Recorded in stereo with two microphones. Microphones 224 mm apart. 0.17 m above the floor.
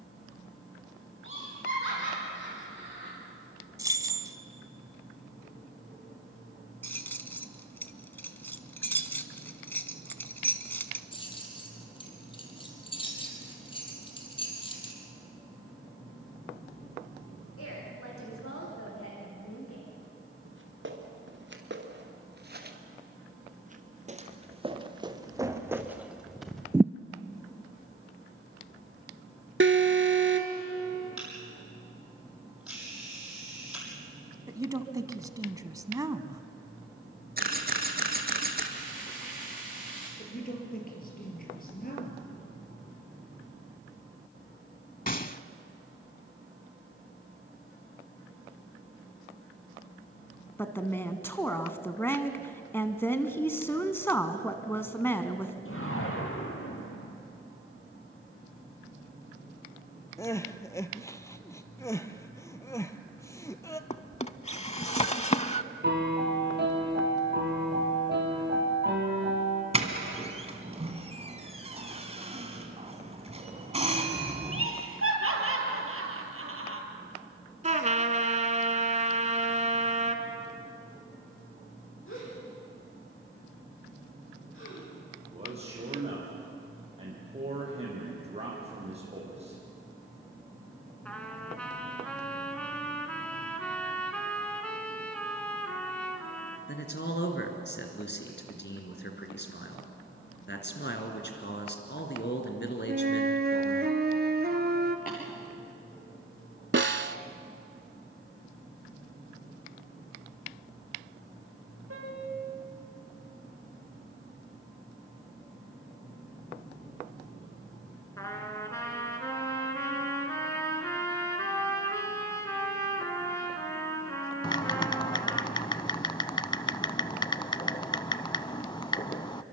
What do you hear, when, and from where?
1.2 s laughter: 60° left (ahead or behind), 9 m; by 3.1 s 55° left (ahead or behind), 10 m
3.8 s keys jangling: 15° right (ahead or behind), 1.0 m
6.8 s keys jangling: 10° left (ahead or behind), 1.0 m
11.1 s keys jangling: 20° left (ahead or behind), 3.5 m
17.6 s a woman speaking: 75° left (ahead or behind), 8.5 m
20.4 s footsteps: 60° right (ahead or behind), 3.5 m; by 26.6 s centre (ahead or behind), 2.5 m
26.7 s a thud: 10° right (ahead or behind), 0.6 m
29.6 s an alarm: 60° right (ahead or behind), 1.8 m
31.2 s a camera shutter: 5° right (ahead or behind), 7 m
34.5 s a woman speaking: 15° right (ahead or behind), 1.0 m
37.4 s a camera shutter: 40° right (ahead or behind), 2.5 m
38.7 s frying: 35° left (ahead or behind), 8.5 m
40.2 s a woman speaking: 40° left (ahead or behind), 4 m
45.1 s a gunshot: 40° left (ahead or behind), 0.7 m
50.6 s a woman speaking: 10° left (ahead or behind), 1.3 m
55.6 s a whoosh: 70° left (ahead or behind), 3 m
60.2 s crying: 15° left (ahead or behind), 0.8 m
63.9 s a drawer: 30° left (ahead or behind), 0.5 m
65.8 s a piano: 50° right (ahead or behind), 3.5 m
69.7 s a doorbell: 30° right (ahead or behind), 2 m
74.5 s laughter: 75° right (ahead or behind), 4 m
77.6 s a trumpet: 30° right (ahead or behind), 1.5 m
82.1 s a gasp: 65° left (ahead or behind), 8.5 m
85.2 s a man speaking: 30° right (ahead or behind), 8 m
91.0 s a trumpet: 5° left (ahead or behind), 1.9 m
96.7 s a man speaking: 50° left (ahead or behind), 3 m
102.9 s a flute: 45° right (ahead or behind), 1.4 m
105.1 s tapping: 40° left (ahead or behind), 9.5 m
106.7 s a snare drum: 55° right (ahead or behind), 0.7 m
111.9 s a piano: 75° right (ahead or behind), 8 m
118.2 s a trumpet: 15° left (ahead or behind), 2.5 m
124.4 s typing on a keyboard: 20° left (ahead or behind), 0.5 m